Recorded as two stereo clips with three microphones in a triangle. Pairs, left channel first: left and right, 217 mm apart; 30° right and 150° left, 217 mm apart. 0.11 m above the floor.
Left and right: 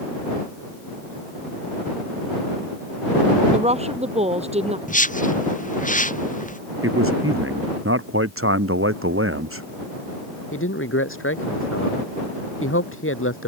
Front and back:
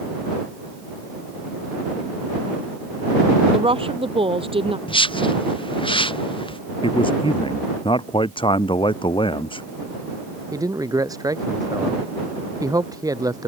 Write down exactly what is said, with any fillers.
The rush of the bulls did not... It was evening, not quite time to light the lamps. He didn't regret striking the fellow. He hoped he had left a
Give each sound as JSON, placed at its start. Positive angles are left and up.
{"t": 3.5, "sound": "a woman speaking", "azimuth_deg": -145}
{"t": 4.9, "sound": "a whoosh", "azimuth_deg": 35}
{"t": 6.8, "sound": "a man speaking", "azimuth_deg": -95}
{"t": 10.5, "sound": "a man speaking", "azimuth_deg": 75}